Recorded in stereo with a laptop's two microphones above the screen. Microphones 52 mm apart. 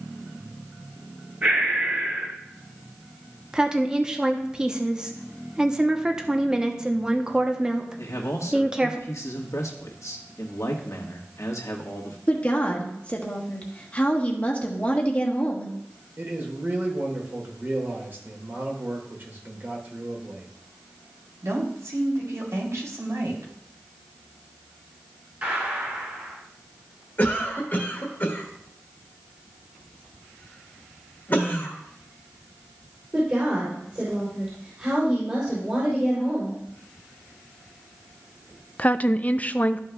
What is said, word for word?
Cut in inch-length pieces and simmer for twenty minutes in one quart of milk. They have also being careful. Pieces of breastplates, in like manner as have all the... Good God, said Lawford, how he must have wanted to get home. It is really wonderful to realize the amount of work which has been got through of late. Don't seem to feel anxious a mite. Good God, said Lawford, how he must have wanted to get home. Cut an inch length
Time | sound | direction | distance
1.4 | breathing | 30° right (ahead or behind) | 4.5 m
3.5 | a woman speaking | 15° right (ahead or behind) | 0.8 m
8.0 | a man speaking | 75° left (ahead or behind) | 1.6 m
12.3 | a woman speaking | 25° left (ahead or behind) | 1.2 m
16.2 | a man speaking | 45° right (ahead or behind) | 3.5 m
21.4 | a woman speaking | 75° right (ahead or behind) | 3 m
25.4 | a gunshot | 30° right (ahead or behind) | 4 m
27.2 | a cough | 40° left (ahead or behind) | 1.4 m
33.1 | a woman speaking | 20° right (ahead or behind) | 3.5 m
38.8 | a woman speaking | 30° left (ahead or behind) | 0.5 m